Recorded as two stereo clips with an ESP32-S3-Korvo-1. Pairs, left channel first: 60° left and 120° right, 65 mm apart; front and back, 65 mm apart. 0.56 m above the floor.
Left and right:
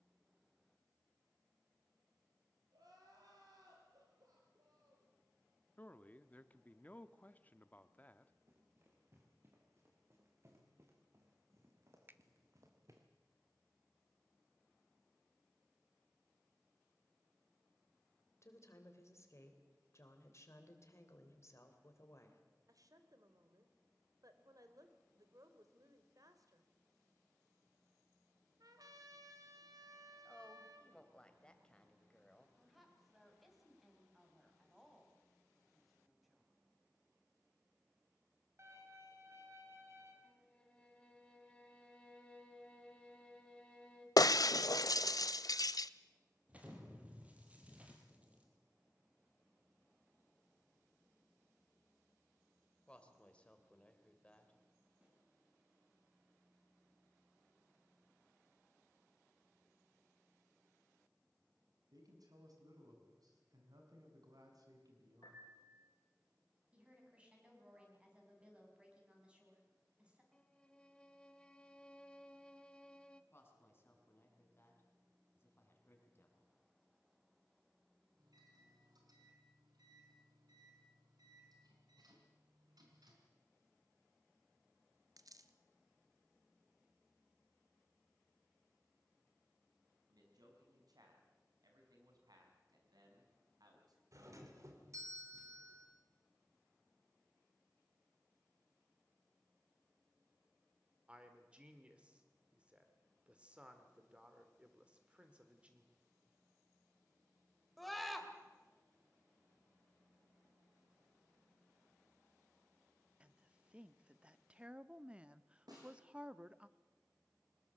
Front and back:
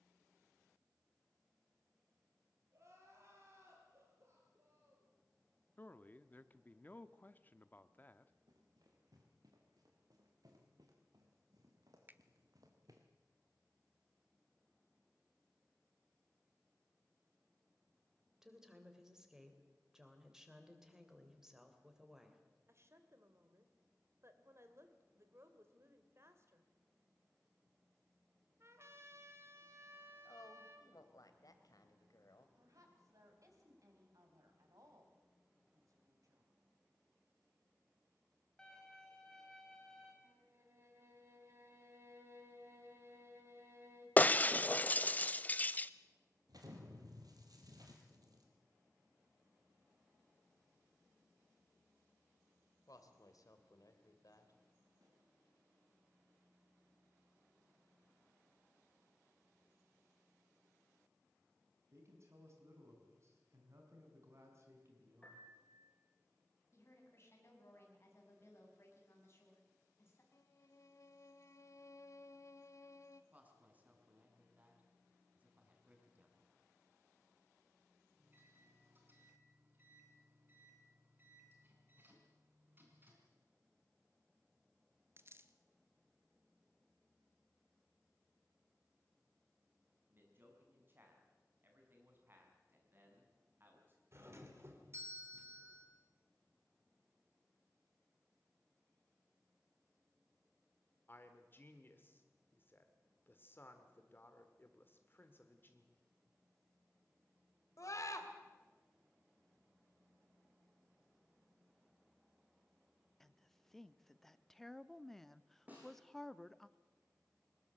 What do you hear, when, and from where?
2.7 s crying: 140° right, 5 m
5.8 s a man speaking: 20° left, 0.7 m
8.5 s running footsteps: 170° right, 5.5 m; by 13.1 s 155° right, 2.5 m
12.1 s a finger snap: 145° right, 0.8 m
18.4 s a woman speaking: 95° left, 3 m
22.7 s a woman speaking: 140° right, 2.5 m
28.6 s a trumpet: 140° right, 2 m
30.2 s a woman speaking: 15° right, 2.5 m
32.6 s a woman speaking: 150° left, 4 m
38.6 s a violin: 80° right, 4 m
40.2 s a violin: 130° left, 2.5 m
44.2 s breaking glass: 60° left, 0.5 m
46.5 s an explosion: 170° left, 3.5 m
52.9 s a woman speaking: 10° right, 2.5 m
55.0 s a snare drum: 170° left, 6.5 m
61.9 s a man speaking: 140° right, 5.5 m
65.2 s a piano: 65° left, 4 m
66.7 s a woman speaking: 50° right, 5.5 m
70.3 s a violin: 10° right, 0.8 m
73.3 s a woman speaking: 115° left, 4.5 m
78.2 s a microwave: 125° right, 4.5 m
85.2 s a dropped coin: 135° right, 1.1 m
90.1 s a man speaking: 125° right, 5 m
94.1 s a doorbell: 145° right, 3 m
101.1 s a man speaking: 50° right, 1.8 m
107.8 s a scream: 30° right, 2.5 m
113.2 s a woman speaking: 75° right, 0.6 m
115.7 s a snare drum: 115° right, 7.5 m